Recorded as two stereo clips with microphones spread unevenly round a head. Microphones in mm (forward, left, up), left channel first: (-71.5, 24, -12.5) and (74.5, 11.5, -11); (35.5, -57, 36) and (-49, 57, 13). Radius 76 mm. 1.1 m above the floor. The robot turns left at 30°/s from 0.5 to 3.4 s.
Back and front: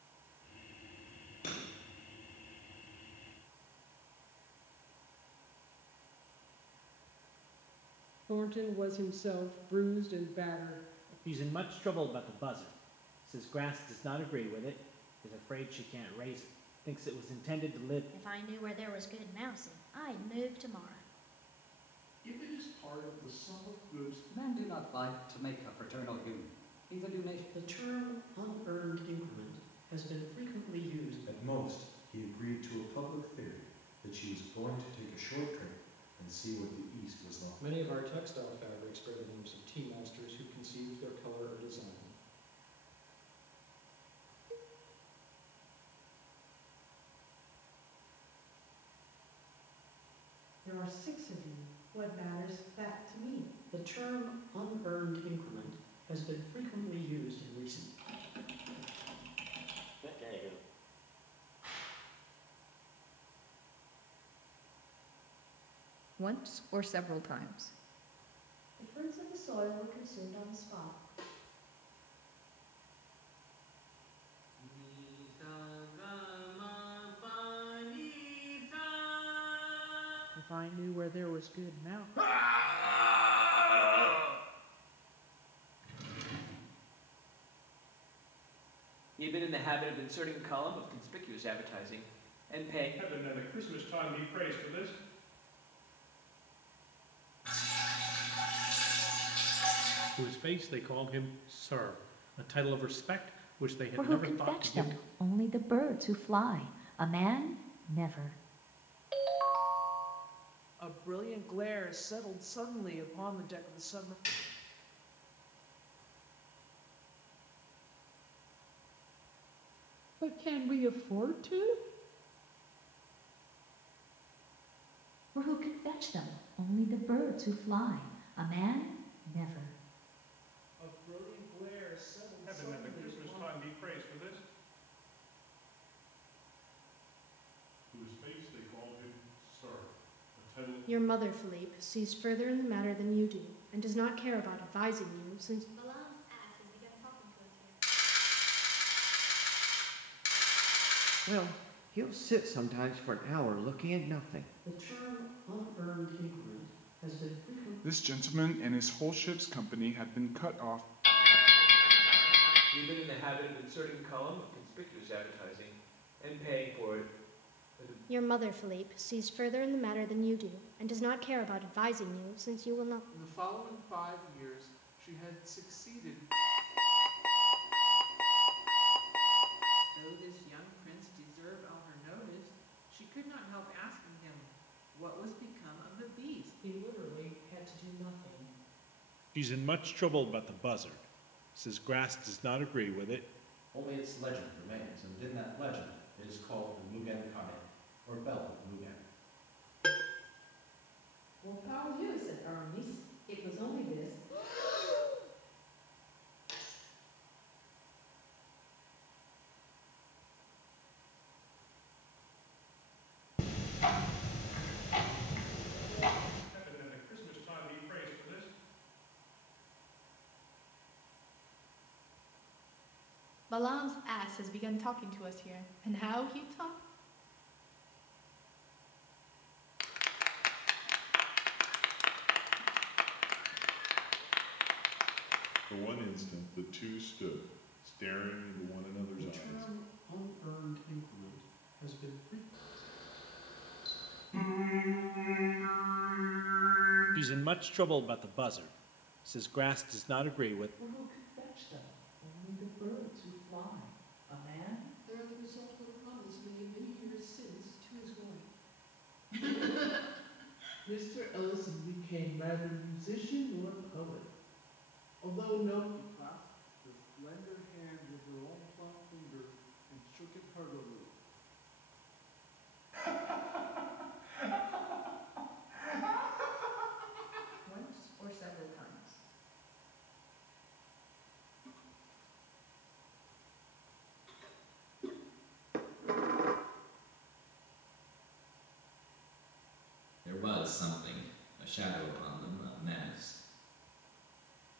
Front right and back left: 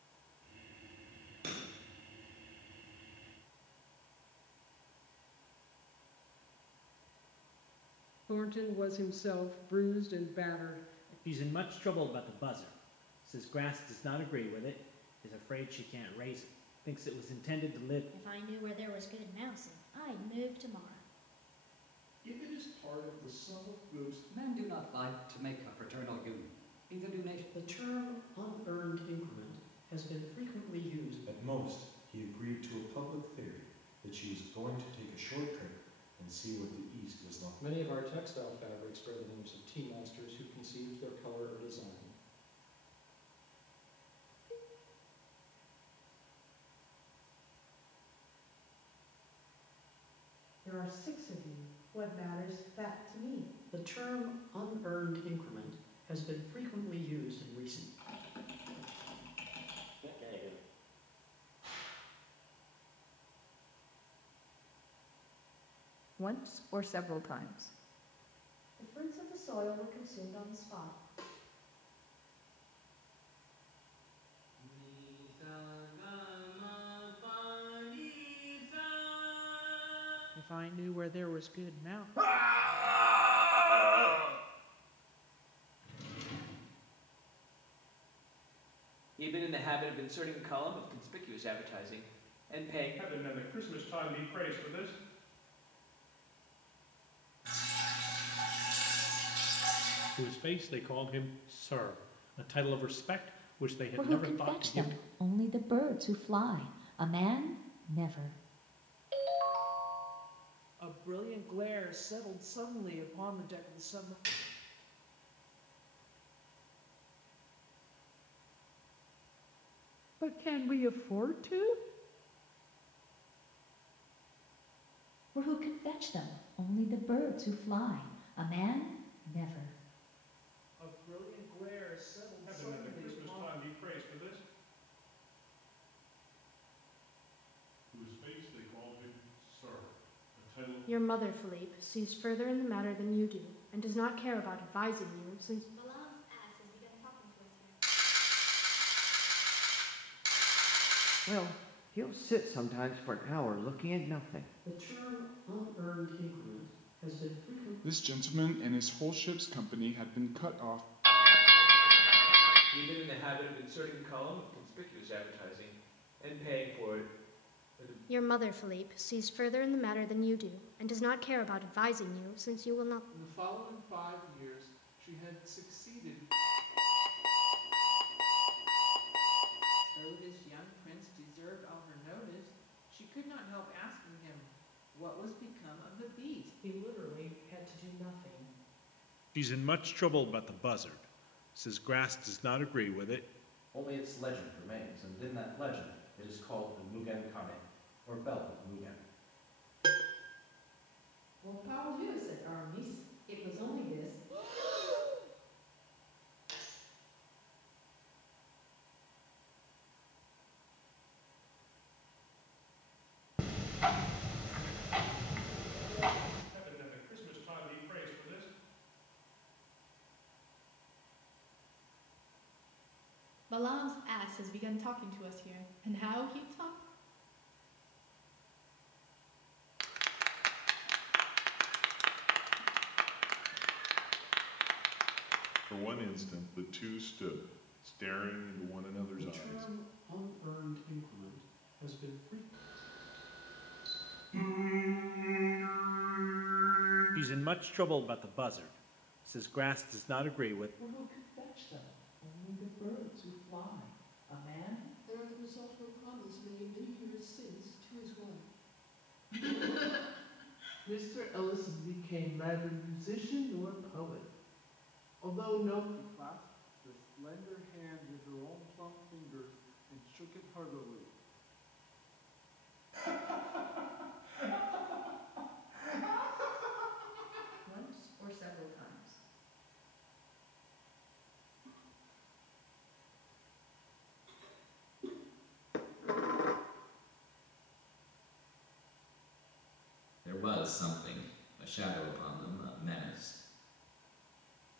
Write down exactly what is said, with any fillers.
Thornton was himself bruised and battered. He's in much trouble about the buzzer. Says Grass does not agree with it, is afraid she can't raise it, thinks it was intended to live. If I knew where there was good mousing, I'd move tomorrow. If it is part of the sum of goods, men do not like to make a fraternal union. Neither do nations. The term unearned increment has been frequently used. At most, he agreed to a public theory that she was going to take a short trip and see what the East was like. Many of our textile fabrics bear the names of tea masters who conceived their color or design. There are six of you. What matters that to me? The term unearned increment has been frequently used in recent. Anywho. Once or several times. The fruits of the soil were consumed on the spot. If I knew where there was good mouth. He had been in the habit of inserting a column of conspicuous advertising and paying. Heaven and the Christmas time be praised for this. To his face, they called him Sir, a title of respect which they had for never thought to give. Them? Only the birds who fly. A man, never. A brilliant glare settled suddenly upon the deck of the submarine. But can we afford to? For who can fetch them? Only the birds who fly. A man, never. A brilliant glare settled Heaven and the Christmas time be praised for this. To his face they called him Sir. A title. Your mother, Philippe, sees further in the matter than you do, and does not care about advising you, since Balam's ass has begun talking to us here. Well, he'll sit sometimes for an hour looking at nothing. The term unearned increment has been frequent. This gentleman and his whole ship's company had been cut off. He had been in the habit of inserting a column of conspicuous advertising and paying for it. Your mother, Philippe, sees further in the matter than you do, and does not care about advising you, since you will not. In the following five years, she had succeeded. Though this young prince deserved all her notice, she could not help asking him what was become of the beast. He literally had to do nothing. He's in much trouble about the buzzard. Says Grass does not agree with it. Only its legend remains, and in that legend it is called the Mugen Kane, or Bell of Mugen. Mon pardieu, said Aramis. It was only this. Heaven and the Christmas time be praised for this. Balam's ass has begun talking to us here. And how he talks? For one instant, the two stood, staring into one another's eyes. The term unearned increment has been frequent. He's in much trouble about the buzzard. Says Grass does not agree with. For who can fetch them? Only the birds who fly. A man? They are the result of a promise made many years since to his wife. Mister Ellison became neither musician nor poet. Although no, she clasped the slender hand with her own plump fingers and shook it heartily. Once or several times. There was something, a shadow upon them, a menace.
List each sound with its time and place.
1.4 s breaking glass: 150° left, 7.5 m; by 1.6 s 145° left, 7.5 m
8.3 s a woman speaking: 55° right, 1.0 m
11.2 s a man speaking: 80° right, 0.7 m
18.1 s a woman speaking: 80° left, 1.3 m
22.2 s a man speaking: 95° left, 8 m
24.3 s a man speaking: 115° left, 2 m
27.5 s a man speaking: 10° right, 5 m
31.3 s a man speaking: 165° left, 4.5 m
37.6 s a man speaking: 10° right, 4 m
44.5 s a cowbell: 5° right, 1.3 m
50.6 s a woman speaking: 25° left, 5.5 m
53.7 s a man speaking: 40° left, 4.5 m
58.0 s typing on a keyboard: 10° left, 1.7 m
60.0 s a rattle: 85° left, 2 m
61.6 s a gunshot: 75° left, 7.5 m
66.2 s a woman speaking: 25° left, 0.7 m
68.8 s a woman speaking: 20° left, 5.5 m
71.2 s a snare drum: 125° right, 2 m
74.6 s singing: 90° left, 4 m
80.3 s a woman speaking: 55° left, 0.5 m
82.2 s a scream: 165° right, 1.6 m
85.8 s a drawer: 10° right, 1.7 m
89.2 s a man speaking: 65° left, 1.9 m
93.0 s a man speaking: 25° left, 7 m
97.5 s dripping: 95° left, 7.5 m
100.2 s a man speaking: 15° right, 0.9 m
104.0 s a woman speaking: 75° left, 0.8 m
109.1 s a ringtone: 80° left, 1.7 m
110.8 s a woman speaking: 85° left, 1.2 m
114.2 s a snare drum: 140° left, 4 m
120.2 s a woman speaking: 25° left, 0.5 m
125.3 s a woman speaking: 10° right, 1.2 m
130.8 s a woman speaking: 45° left, 4.5 m
132.5 s a man speaking: 70° left, 3.5 m
137.9 s a man speaking: 65° left, 8 m
140.9 s a woman speaking: 30° left, 1.3 m
145.8 s a woman speaking: 15° right, 4 m
147.8 s a camera shutter: 175° right, 4 m
151.3 s a man speaking: 25° left, 0.6 m
154.7 s a man speaking: 60° left, 4.5 m
157.8 s a man speaking: 70° left, 0.9 m
161.0 s a bell: straight behind, 1.0 m
162.7 s a man speaking: 60° left, 4.5 m
168.1 s a woman speaking: 50° right, 0.6 m
173.1 s a woman speaking: 85° left, 3 m
176.3 s an alarm clock: 105° right, 0.6 m
179.9 s a woman speaking: 10° right, 2.5 m
186.6 s a woman speaking: 45° left, 4.5 m
189.3 s a man speaking: 50° right, 0.5 m
193.7 s a man speaking: 30° left, 6.5 m
199.8 s a piano: 95° left, 0.6 m
201.4 s a woman speaking: 145° left, 7 m
204.3 s breathing: 175° left, 0.7 m
206.5 s a dropped coin: 125° left, 3 m
213.4 s ticking: 145° right, 1.6 m
216.5 s a man speaking: 165° left, 6 m
223.5 s a woman speaking: 90° left, 1.6 m
229.8 s a clap: 145° left, 0.6 m
235.7 s a man speaking: 140° right, 1.5 m
239.2 s a man speaking: 160° left, 4 m
242.5 s a camera shutter: 120° left, 3 m
244.3 s singing: 95° left, 8 m
247.2 s a man speaking: 55° left, 0.5 m
250.8 s a woman speaking: 10° right, 2.5 m
255.1 s a woman speaking: straight ahead, 6.5 m
259.3 s laughter: 45° right, 5.5 m
260.9 s a woman speaking: 130° right, 3.5 m
266.0 s a man speaking: 150° right, 2.5 m
272.9 s laughter: 70° left, 6.5 m
277.7 s a woman speaking: 105° left, 6 m
281.6 s a toilet flushing: 85° left, 2.5 m
285.7 s dishes clattering: 40° right, 0.9 m
290.2 s a man speaking: 40° right, 5.5 m